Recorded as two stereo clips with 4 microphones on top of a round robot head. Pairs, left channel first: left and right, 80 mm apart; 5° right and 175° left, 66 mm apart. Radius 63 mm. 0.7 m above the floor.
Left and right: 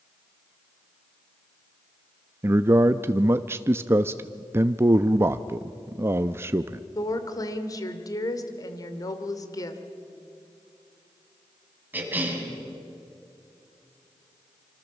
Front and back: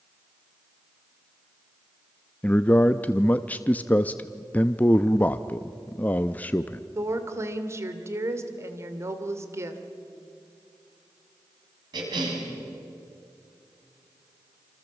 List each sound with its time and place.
2.4 s a man speaking: 55° right, 0.5 m
7.0 s a woman speaking: 130° left, 2.5 m
11.9 s a cough: 160° right, 5.5 m